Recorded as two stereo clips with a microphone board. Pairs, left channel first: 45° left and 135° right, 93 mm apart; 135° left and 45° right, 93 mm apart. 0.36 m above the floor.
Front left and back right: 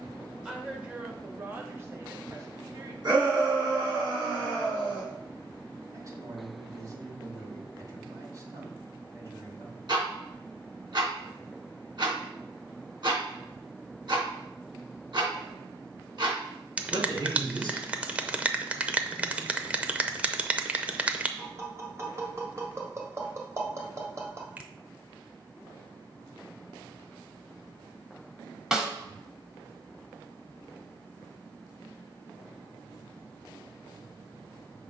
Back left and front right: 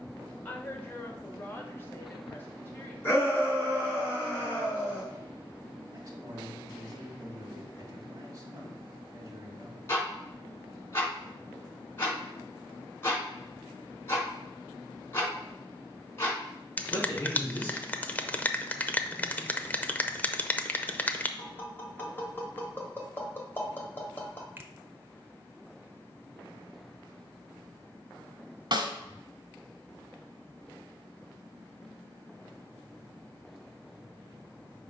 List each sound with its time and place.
0.5 s a woman speaking: 145° left, 1.3 m; by 2.9 s 165° right, 2 m
3.0 s a shout: 160° right, 4 m
5.9 s a man speaking: 95° right, 2 m
9.9 s ticking: 165° right, 4 m
16.8 s a finger snap: 170° left, 0.7 m
21.4 s tapping: 175° right, 1.7 m
24.6 s a finger snap: 80° right, 0.9 m
28.7 s a snare drum: 50° right, 1.4 m